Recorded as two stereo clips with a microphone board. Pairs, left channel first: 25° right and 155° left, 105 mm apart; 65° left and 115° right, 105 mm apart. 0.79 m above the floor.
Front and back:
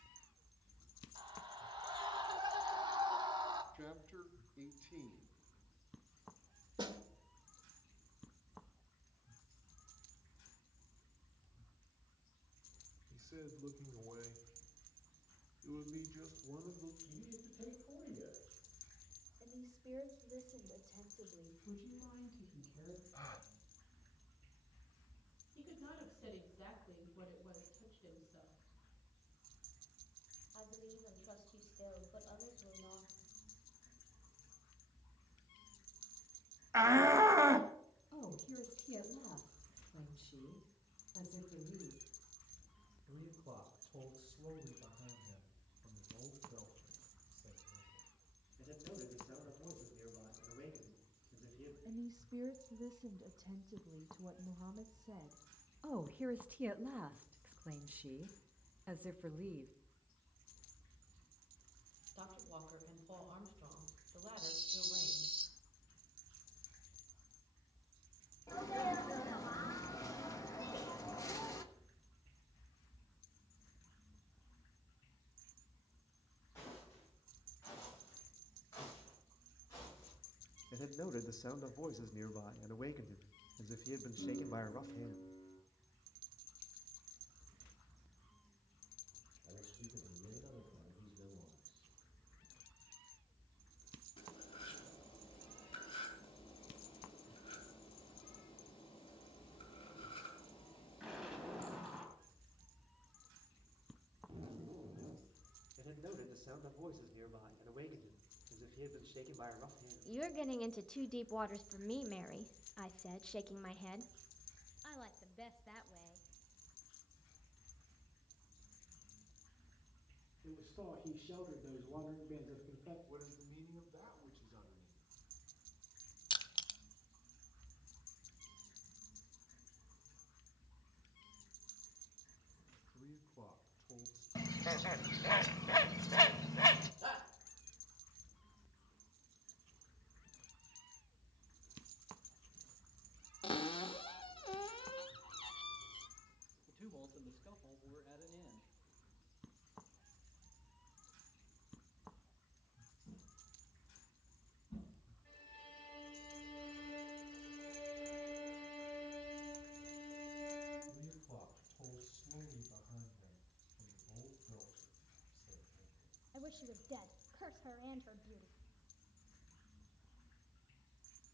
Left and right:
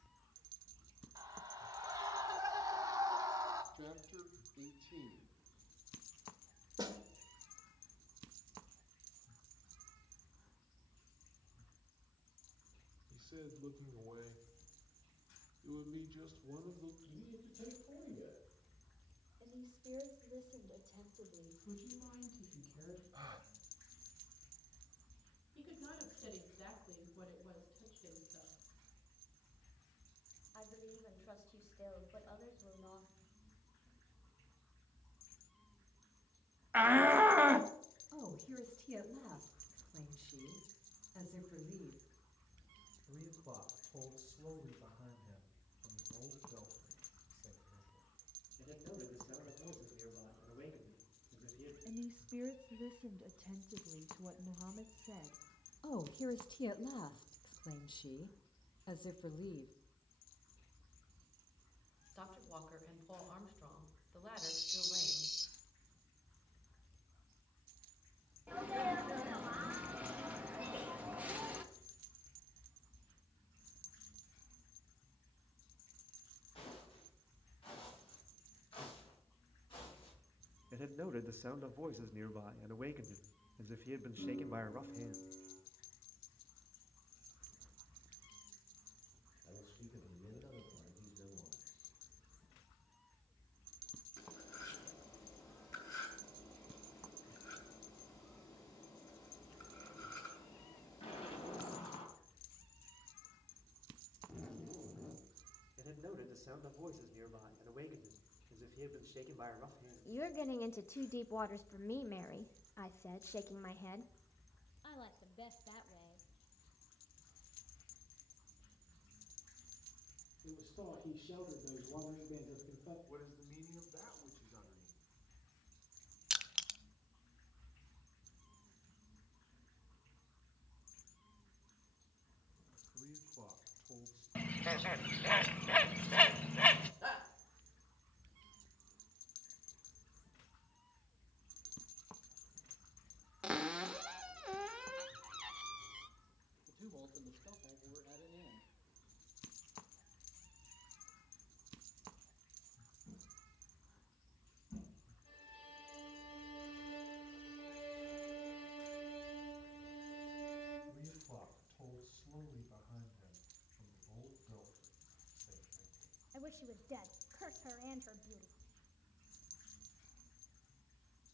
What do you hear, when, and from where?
1.1 s a scream: 165° right, 2.5 m
3.7 s a man speaking: 130° right, 1.3 m
6.8 s a snare drum: 160° right, 1.2 m
13.1 s a man speaking: 145° right, 1.8 m
17.0 s a man speaking: 45° left, 3.5 m
19.4 s a woman speaking: 150° right, 3 m
21.6 s a woman speaking: 30° left, 6 m
23.1 s a gasp: 75° right, 0.9 m
25.6 s a woman speaking: 35° left, 7.5 m
30.5 s a woman speaking: straight ahead, 3 m
36.7 s a shout: 170° right, 1.0 m
38.1 s a woman speaking: 15° right, 2.0 m
43.1 s a man speaking: 165° left, 2.5 m
48.6 s a man speaking: 50° left, 9 m
51.9 s a woman speaking: 175° left, 0.7 m
55.8 s a woman speaking: 85° left, 0.8 m
62.1 s a woman speaking: 155° left, 3.5 m
64.4 s a rattle: 160° left, 0.8 m
68.5 s a sneeze: 50° right, 1.1 m
76.5 s footsteps: 45° left, 8 m; by 80.1 s 35° left, 13 m
80.7 s a man speaking: 55° right, 0.9 m
84.2 s a piano: 10° left, 7.5 m
89.4 s a man speaking: 130° left, 3.5 m
94.2 s cutlery clinking: 10° left, 4.5 m
101.0 s an explosion: 70° left, 4 m
104.3 s a zipper: 145° left, 1.9 m
105.8 s a man speaking: 170° right, 2.5 m
110.0 s a woman speaking: 50° left, 0.6 m
114.8 s a woman speaking: 60° left, 0.7 m
120.4 s a man speaking: 90° left, 2 m
123.1 s a man speaking: 135° left, 3 m
126.3 s crushing: 30° right, 0.5 m
132.9 s a man speaking: 45° right, 1.1 m
134.3 s a bird: straight ahead, 0.5 m
137.0 s a shout: 175° left, 2.5 m
143.4 s a cupboard door: 35° right, 0.6 m
146.7 s a man speaking: 95° right, 1.3 m
153.1 s a whoosh: 15° left, 7.5 m
155.2 s a violin: 55° left, 6.5 m
160.9 s a man speaking: 5° right, 3.5 m
166.3 s a woman speaking: 170° right, 0.8 m